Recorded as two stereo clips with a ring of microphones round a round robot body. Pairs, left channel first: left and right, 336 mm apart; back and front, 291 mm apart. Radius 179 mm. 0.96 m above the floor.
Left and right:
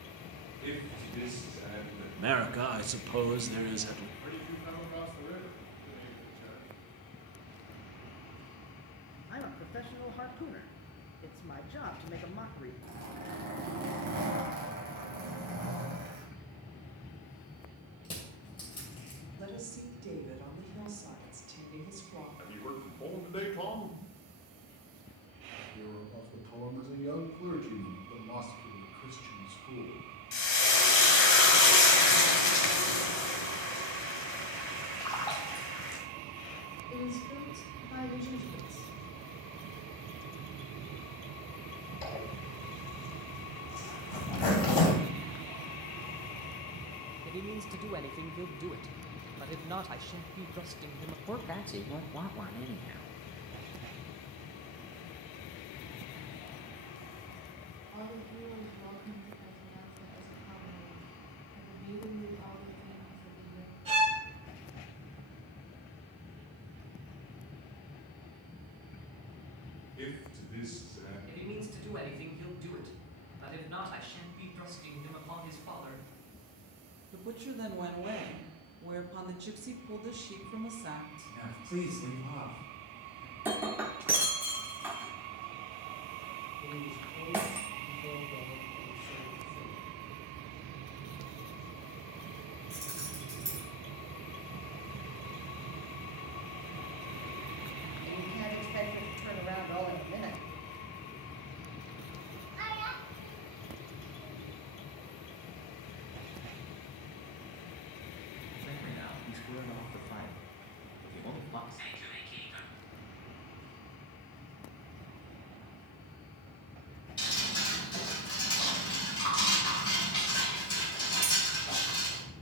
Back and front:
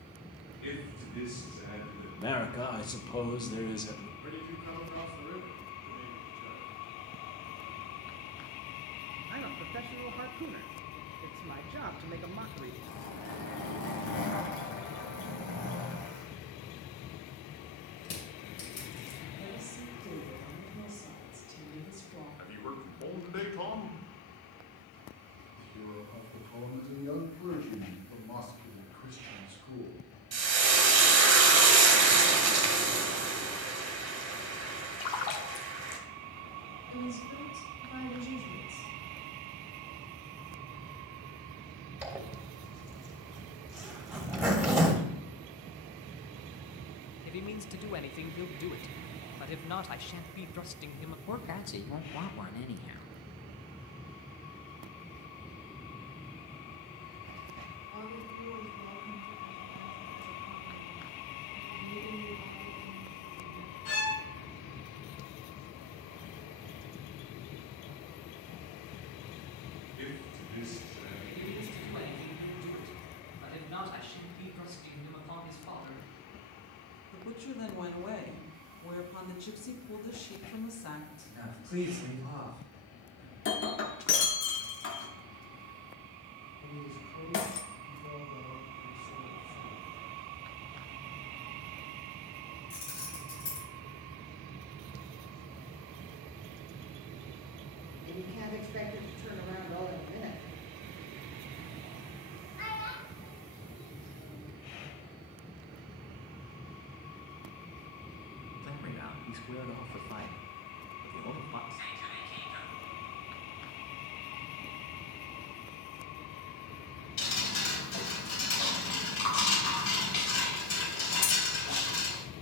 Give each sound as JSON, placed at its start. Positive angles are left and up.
{"t": 0.6, "sound": "a man speaking", "azimuth_deg": 170, "distance_m": 4.5}
{"t": 2.2, "sound": "a man speaking", "azimuth_deg": -110, "distance_m": 0.7}
{"t": 4.2, "sound": "a man speaking", "azimuth_deg": -130, "distance_m": 5.0}
{"t": 9.3, "sound": "a man speaking", "azimuth_deg": 40, "distance_m": 0.6}
{"t": 12.8, "sound": "a zipper", "azimuth_deg": -155, "distance_m": 3.0}
{"t": 18.1, "sound": "crushing", "azimuth_deg": 165, "distance_m": 3.0}
{"t": 19.4, "sound": "a woman speaking", "azimuth_deg": -110, "distance_m": 3.0}
{"t": 22.4, "sound": "a man speaking", "azimuth_deg": 165, "distance_m": 1.7}
{"t": 25.6, "sound": "a man speaking", "azimuth_deg": -155, "distance_m": 4.0}
{"t": 30.3, "sound": "frying", "azimuth_deg": 35, "distance_m": 1.7}
{"t": 35.0, "sound": "a splash", "azimuth_deg": 170, "distance_m": 0.9}
{"t": 36.9, "sound": "a woman speaking", "azimuth_deg": 180, "distance_m": 4.5}
{"t": 42.0, "sound": "a zipper", "azimuth_deg": 85, "distance_m": 3.0}
{"t": 47.2, "sound": "a man speaking", "azimuth_deg": -170, "distance_m": 0.5}
{"t": 51.3, "sound": "a man speaking", "azimuth_deg": 175, "distance_m": 0.8}
{"t": 57.9, "sound": "a woman speaking", "azimuth_deg": 175, "distance_m": 3.5}
{"t": 63.9, "sound": "a violin", "azimuth_deg": -165, "distance_m": 5.5}
{"t": 70.0, "sound": "a man speaking", "azimuth_deg": 170, "distance_m": 4.5}
{"t": 71.3, "sound": "a man speaking", "azimuth_deg": -145, "distance_m": 5.5}
{"t": 77.1, "sound": "a woman speaking", "azimuth_deg": -150, "distance_m": 1.6}
{"t": 81.2, "sound": "a man speaking", "azimuth_deg": -160, "distance_m": 4.5}
{"t": 83.4, "sound": "breaking glass", "azimuth_deg": -170, "distance_m": 0.6}
{"t": 86.6, "sound": "a man speaking", "azimuth_deg": 180, "distance_m": 4.5}
{"t": 92.7, "sound": "keys jangling", "azimuth_deg": -170, "distance_m": 4.0}
{"t": 98.0, "sound": "a woman speaking", "azimuth_deg": -65, "distance_m": 2.5}
{"t": 102.6, "sound": "a child speaking", "azimuth_deg": -110, "distance_m": 3.0}
{"t": 108.6, "sound": "a man speaking", "azimuth_deg": 145, "distance_m": 1.6}
{"t": 111.7, "sound": "whispering", "azimuth_deg": 175, "distance_m": 3.0}
{"t": 117.2, "sound": "dripping", "azimuth_deg": 170, "distance_m": 3.5}
{"t": 121.2, "sound": "cutlery clinking", "azimuth_deg": -160, "distance_m": 0.6}